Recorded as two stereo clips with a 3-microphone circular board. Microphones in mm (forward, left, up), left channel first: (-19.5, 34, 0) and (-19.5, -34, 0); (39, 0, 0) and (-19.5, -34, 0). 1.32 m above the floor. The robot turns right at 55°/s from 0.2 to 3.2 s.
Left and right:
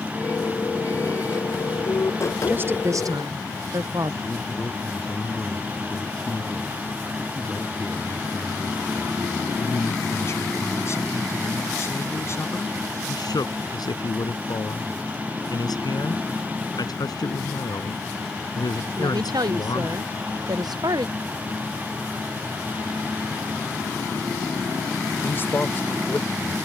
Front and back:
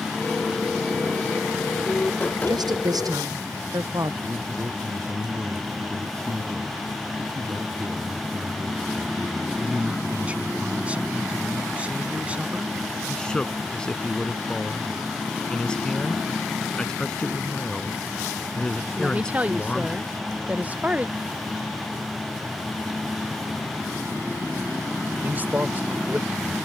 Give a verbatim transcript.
Just at this time, their father... shook as if he would have fallen. In his hand, I touched it with my own. And his appearance Let me tell you, long. sir, that as far as... These thoughts flicked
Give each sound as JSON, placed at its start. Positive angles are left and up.
{"t": 2.5, "sound": "a woman speaking", "azimuth_deg": -160}
{"t": 4.2, "sound": "a man speaking", "azimuth_deg": 170}
{"t": 9.6, "sound": "a man speaking", "azimuth_deg": 140}
{"t": 13.1, "sound": "a man speaking", "azimuth_deg": 105}
{"t": 19.0, "sound": "a woman speaking", "azimuth_deg": -80}
{"t": 25.2, "sound": "a man speaking", "azimuth_deg": 145}